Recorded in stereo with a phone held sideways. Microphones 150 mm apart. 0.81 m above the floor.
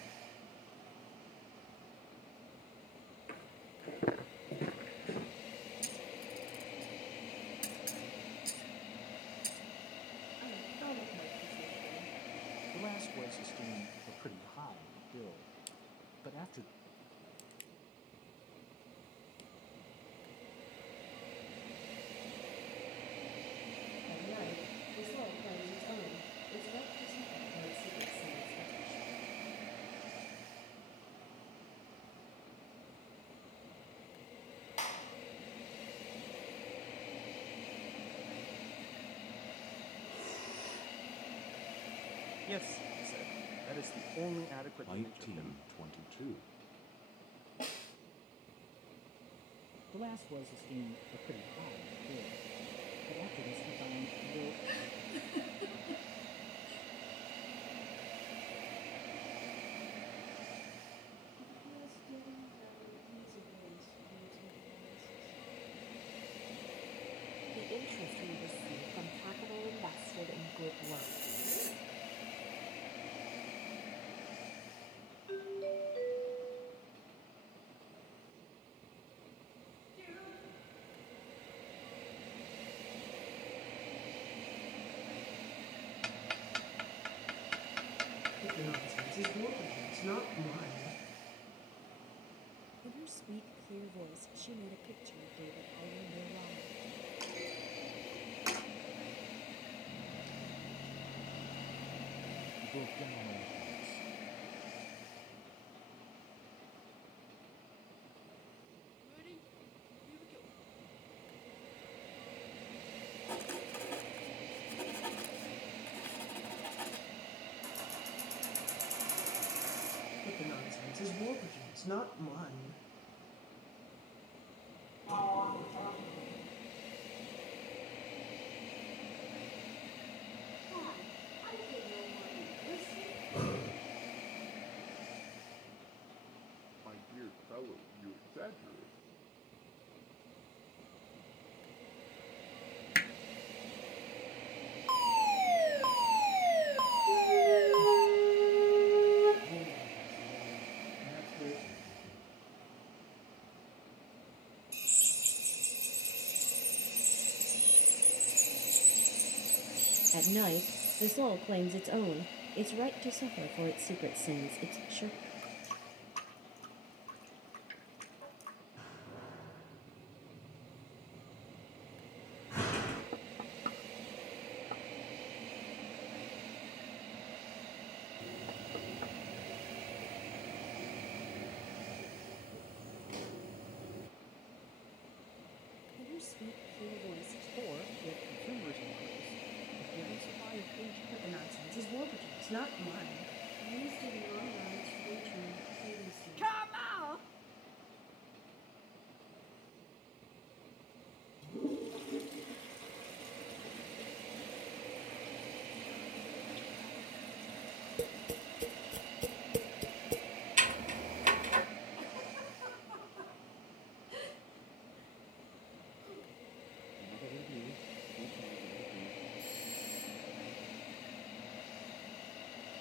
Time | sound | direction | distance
3.3 | footsteps | 55° left (ahead or behind) | 3.5 m
5.8 | a camera shutter | 65° right (ahead or behind) | 6 m
10.4 | a woman speaking | 60° left (ahead or behind) | 4 m
12.7 | a man speaking | 25° left (ahead or behind) | 1.0 m
15.7 | a crack | 35° left (ahead or behind) | 0.7 m
24.1 | a woman speaking | 40° left (ahead or behind) | 5 m
28.0 | a finger snap | 40° right (ahead or behind) | 9 m
34.8 | a clap | 50° left (ahead or behind) | 1.4 m
40.0 | breathing | 30° left (ahead or behind) | 7 m
42.5 | a man speaking | 10° right (ahead or behind) | 1.4 m
44.9 | a man speaking | 35° left (ahead or behind) | 1.5 m
47.6 | a snare drum | 55° left (ahead or behind) | 4.5 m
49.9 | a man speaking | 50° right (ahead or behind) | 0.8 m
54.6 | a giggle | 55° left (ahead or behind) | 5 m
61.4 | a woman speaking | 45° right (ahead or behind) | 6 m
67.5 | a woman speaking | 35° right (ahead or behind) | 2.5 m
70.8 | a zipper | 65° left (ahead or behind) | 2.5 m
75.3 | a doorbell | 30° left (ahead or behind) | 3 m
80.0 | singing | centre (ahead or behind) | 8 m
86.0 | ticking | 5° left (ahead or behind) | 1.7 m
88.4 | a woman speaking | centre (ahead or behind) | 9.5 m
92.8 | a woman speaking | 50° right (ahead or behind) | 0.8 m
97.2 | a clunk | 20° right (ahead or behind) | 6.5 m
99.9 | a microwave | 60° left (ahead or behind) | 0.7 m
102.6 | a man speaking | 60° left (ahead or behind) | 0.7 m
109.0 | a child speaking | centre (ahead or behind) | 1.7 m
113.3 | writing | 15° left (ahead or behind) | 3 m
117.6 | keys jangling | 20° right (ahead or behind) | 1.0 m
120.2 | a woman speaking | 25° left (ahead or behind) | 4 m
125.1 | a sliding door | 45° left (ahead or behind) | 1.1 m
130.7 | a woman speaking | 25° left (ahead or behind) | 8 m
133.2 | breathing | 35° left (ahead or behind) | 1.7 m
136.8 | a man speaking | 20° right (ahead or behind) | 1.6 m
142.9 | hammering | 75° left (ahead or behind) | 0.5 m
144.9 | a fire alarm | 20° right (ahead or behind) | 1.6 m
147.1 | a flute | 20° right (ahead or behind) | 3.5 m
149.4 | a man speaking | 20° right (ahead or behind) | 5 m
151.6 | knocking | 20° left (ahead or behind) | 7 m
154.7 | a drill | 20° right (ahead or behind) | 1.0 m
160.1 | a woman speaking | 50° right (ahead or behind) | 1.2 m
165.2 | a running tap | 45° left (ahead or behind) | 2.5 m
168.8 | a door slam | 15° left (ahead or behind) | 7 m
173.1 | knocking | 60° right (ahead or behind) | 0.8 m
178.2 | a bird | 65° right (ahead or behind) | 1.0 m
183.1 | a pop | 60° right (ahead or behind) | 3.5 m
186.0 | a woman speaking | 40° left (ahead or behind) | 1.8 m
187.6 | a man speaking | 10° left (ahead or behind) | 0.9 m
191.1 | a woman speaking | 5° right (ahead or behind) | 4 m
193.6 | a woman speaking | 35° left (ahead or behind) | 8 m
196.4 | a shout | 5° right (ahead or behind) | 1.6 m
201.4 | a toilet flushing | 30° left (ahead or behind) | 6.5 m
208.0 | tapping | 55° right (ahead or behind) | 1.1 m
210.6 | scissors | 55° right (ahead or behind) | 0.8 m
212.0 | a giggle | 35° right (ahead or behind) | 8.5 m
217.0 | a man speaking | 50° left (ahead or behind) | 1.5 m
219.4 | a doorbell | 55° right (ahead or behind) | 3 m